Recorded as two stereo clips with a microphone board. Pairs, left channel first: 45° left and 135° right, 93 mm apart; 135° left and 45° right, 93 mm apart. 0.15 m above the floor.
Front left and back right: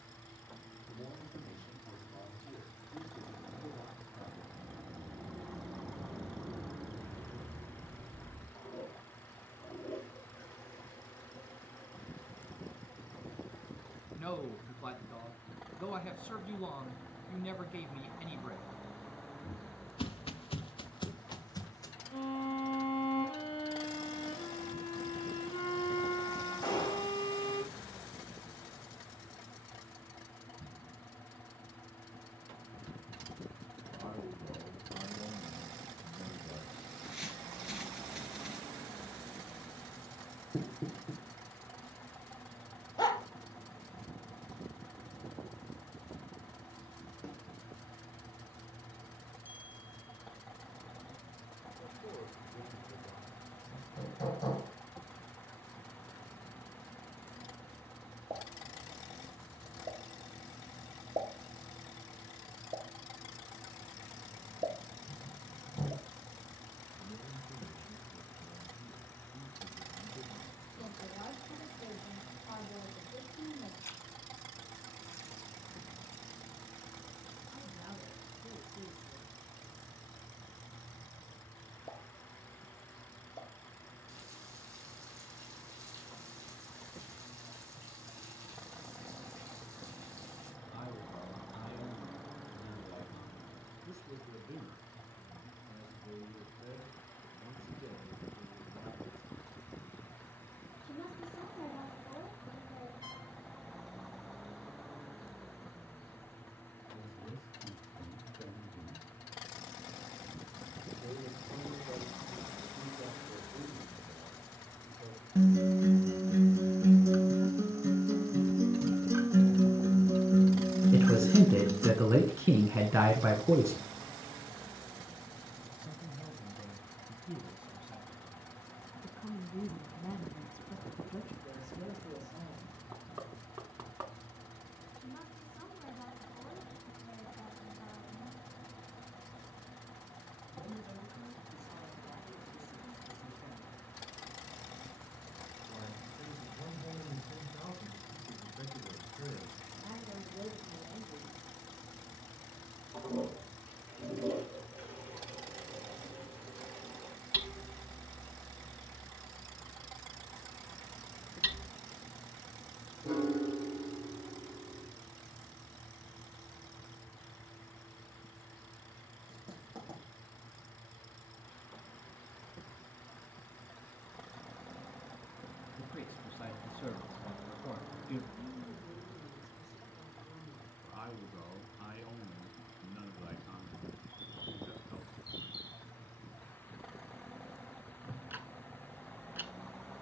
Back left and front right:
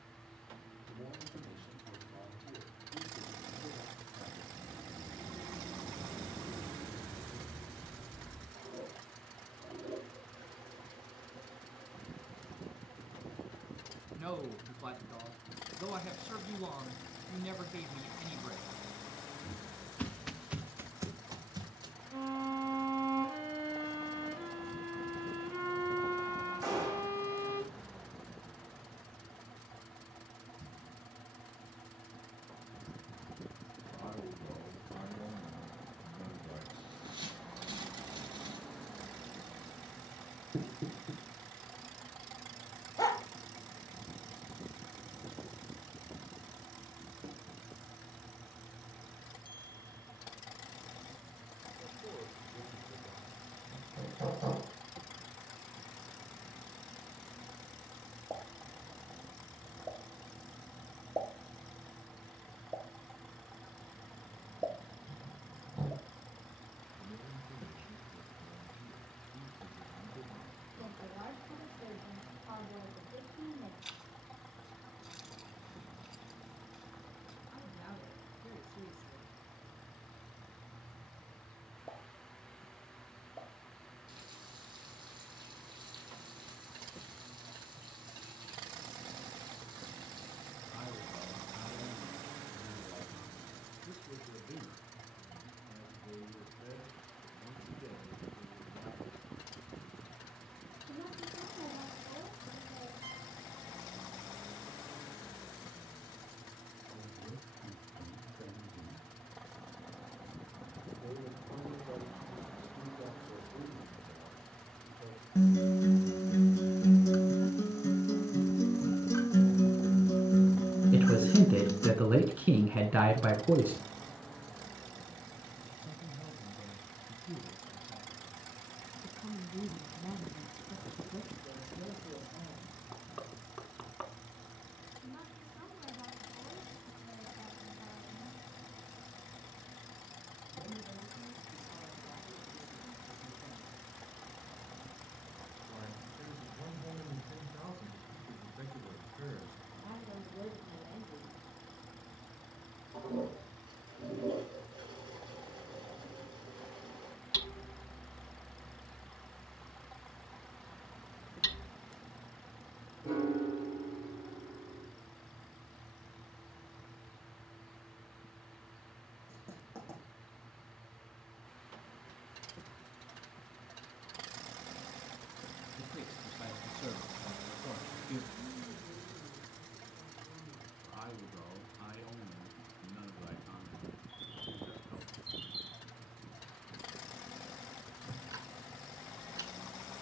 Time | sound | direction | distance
0.9 | a man speaking | 25° right | 5 m
4.5 | a sliding door | 145° right | 4 m
8.6 | a toilet flushing | 20° right | 5.5 m
14.2 | a man speaking | 5° left | 1.0 m
19.4 | footsteps | 95° left | 0.9 m
22.1 | a violin | 15° left | 3 m
26.6 | a gunshot | straight ahead | 6.5 m
30.6 | an explosion | 135° right | 3 m
33.8 | a man speaking | 120° right | 3.5 m
36.7 | a bird | 50° right | 3 m
40.5 | knocking | 45° right | 1.0 m
43.0 | a dog barking | 85° left | 1.2 m
47.2 | a snare drum | 35° right | 1.9 m
49.5 | a bell | 65° right | 2.5 m
51.8 | a man speaking | 20° left | 6.5 m
53.7 | hammering | straight ahead | 7 m
58.3 | a pop | 120° right | 1.2 m
65.1 | a doorbell | 35° left | 6.5 m
67.0 | a man speaking | 20° left | 1.3 m
70.7 | a woman speaking | 20° left | 5 m
73.8 | a zipper | 35° left | 1.4 m
77.5 | a woman speaking | 145° right | 1.2 m
81.9 | a pop | 65° left | 0.7 m
84.1 | a running tap | 80° right | 4 m
90.6 | a man speaking | 35° left | 5.5 m
93.8 | a man speaking | 115° right | 1.4 m
100.8 | a woman speaking | 30° right | 5 m
103.0 | a trumpet | 100° right | 4.5 m
106.9 | a man speaking | 45° right | 5 m
110.8 | a man speaking | 105° right | 6 m
115.3 | a guitar | 175° left | 0.7 m
120.9 | a man speaking | 100° right | 1.3 m
125.6 | a man speaking | 80° right | 1.0 m
129.0 | a woman speaking | 20° left | 1.0 m
131.4 | a man speaking | 95° right | 3.5 m
132.9 | knocking | 150° right | 1.1 m
135.0 | a woman speaking | 5° left | 1.0 m
140.5 | a man speaking | 170° right | 3 m
145.7 | a man speaking | 10° left | 2 m
149.7 | a woman speaking | 90° right | 4 m
152.9 | a toilet flushing | 65° right | 3.5 m
157.3 | hammering | 170° left | 0.6 m
163.0 | a piano | 100° right | 4 m
169.3 | writing | 105° right | 4 m
175.8 | a man speaking | 65° left | 1.1 m
178.3 | a woman speaking | 45° right | 5 m
180.8 | a man speaking | 80° right | 1.4 m
184.1 | a bird | 55° left | 1.8 m
188.0 | ticking | 75° right | 0.8 m